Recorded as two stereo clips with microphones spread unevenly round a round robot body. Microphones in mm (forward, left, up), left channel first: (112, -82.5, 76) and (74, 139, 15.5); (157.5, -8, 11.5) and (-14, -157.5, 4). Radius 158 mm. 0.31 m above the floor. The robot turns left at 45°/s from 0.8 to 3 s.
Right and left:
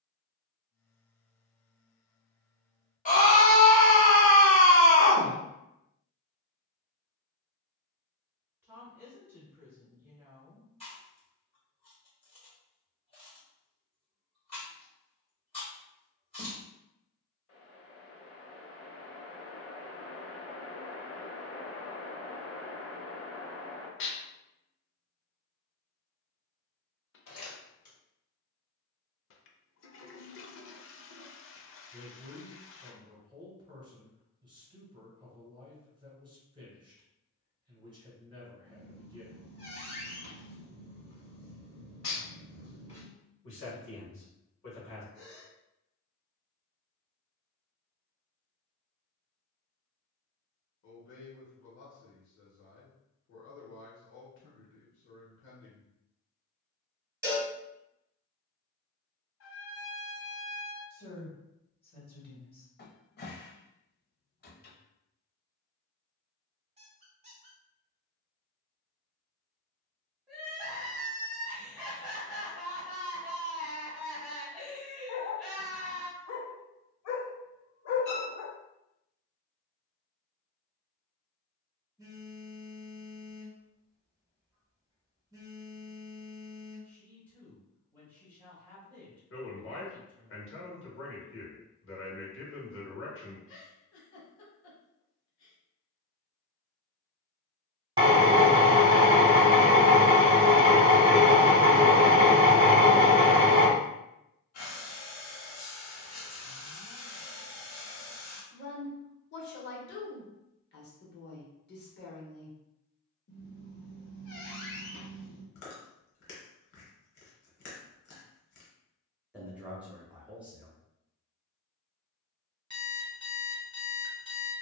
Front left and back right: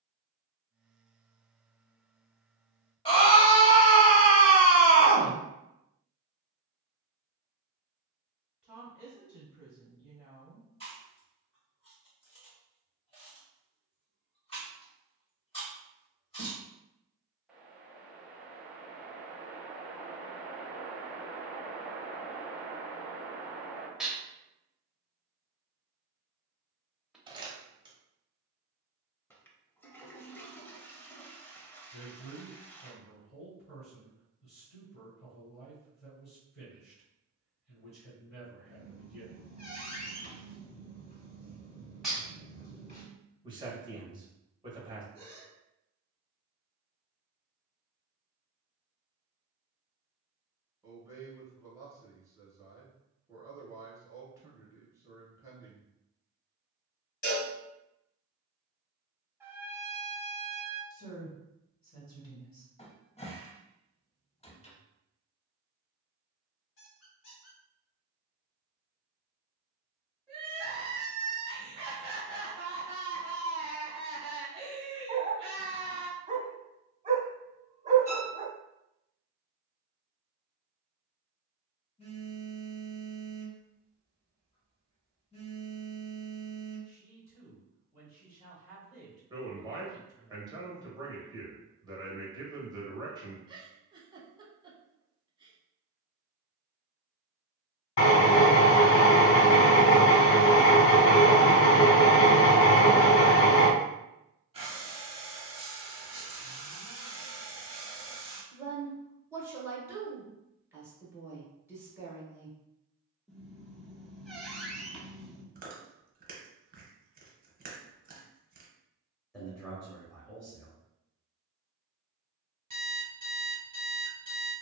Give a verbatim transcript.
Oh! Tom isn't in prison, you know. There breathed from her whole person the stupor of a life that was finished, and which had never had a beginning. We sat at the ends, with the path. Obey with velocity, says I, for otherwise alternatives are impending. Sir, said Sardinus. She too, when she shall have lived. Go and buy it, and tell him to bring it here, that I may give him the direction. Then what shall I do? Asked the boy despairingly. Then the drugs are to buy wholesale.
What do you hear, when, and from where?
3.0 s a scream: 20° right, 1.6 m
8.6 s a woman speaking: 140° left, 1.3 m
10.8 s chewing: 10° right, 1.7 m
17.5 s a whoosh: 55° right, 1.1 m
24.0 s dishes clattering: 55° right, 0.7 m
27.3 s crumpling: 75° right, 1.5 m
29.3 s a toilet flushing: 40° right, 0.5 m
31.9 s a man speaking: 65° left, 1.6 m
38.6 s a squeak: 20° right, 1.6 m
42.0 s dishes clattering: 50° right, 1.4 m
43.4 s a man speaking: 85° right, 1.3 m
45.1 s a gasp: 40° right, 1.3 m
50.8 s a man speaking: 70° right, 1.0 m
57.2 s a cowbell: 50° left, 1.8 m
59.4 s a trumpet: 65° right, 0.8 m
60.9 s a woman speaking: 25° right, 1.8 m
62.8 s a cupboard door: 25° right, 0.7 m
66.8 s a squeak: 55° left, 1.4 m
70.3 s crying: 170° left, 1.1 m
75.1 s a dog barking: 75° right, 0.6 m
78.0 s a violin: 25° right, 1.6 m
82.0 s a phone buzzing: 85° left, 1.0 m
86.8 s a man speaking: 25° left, 1.7 m
89.3 s a man speaking: 80° right, 1.3 m
93.5 s a giggle: 70° right, 1.0 m
98.0 s a drill: 60° left, 1.4 m
104.5 s breathing: 80° right, 1.4 m
108.5 s a woman speaking: 75° right, 1.1 m
113.3 s a squeak: 45° right, 1.2 m
115.5 s chewing: 90° right, 0.9 m
119.3 s a man speaking: 125° left, 0.9 m
122.7 s an alarm clock: 155° left, 1.1 m